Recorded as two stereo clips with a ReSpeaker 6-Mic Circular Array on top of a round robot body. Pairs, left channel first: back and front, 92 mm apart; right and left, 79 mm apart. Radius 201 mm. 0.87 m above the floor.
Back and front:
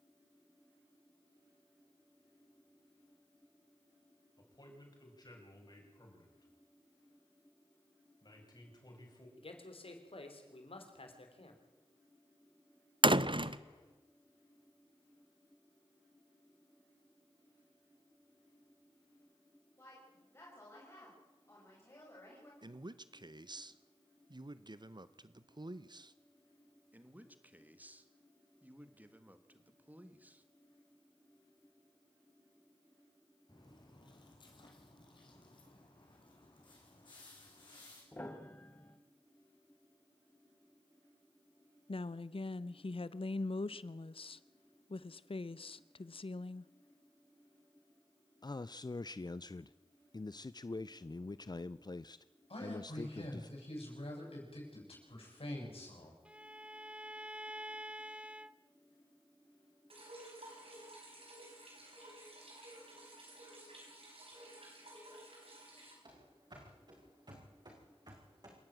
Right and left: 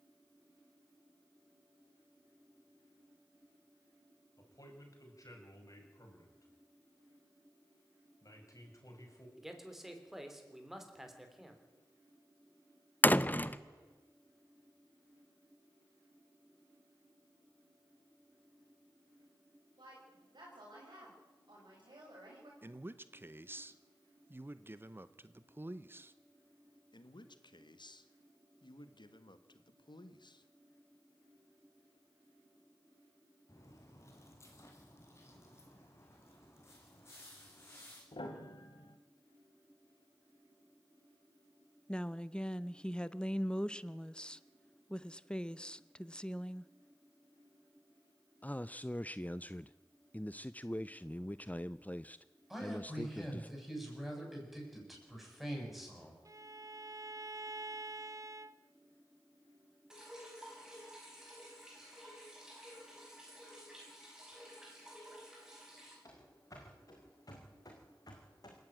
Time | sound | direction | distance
4.4 | a man speaking | 135° right | 5.5 m
9.4 | a man speaking | straight behind | 3.5 m
13.0 | a door slam | 20° right | 0.6 m
19.8 | a woman speaking | 120° left | 5 m
22.6 | a man speaking | 35° left | 1.0 m
26.9 | a man speaking | 70° right | 1.6 m
33.5 | footsteps | 135° right | 1.1 m
38.1 | a piano | 110° right | 1.7 m
41.9 | a woman speaking | 165° right | 0.7 m
48.4 | a man speaking | 155° right | 0.6 m
52.5 | a man speaking | straight behind | 7.5 m
56.2 | a violin | 75° left | 1.0 m
59.9 | dripping | 10° left | 5.5 m
66.0 | running footsteps | 35° right | 6 m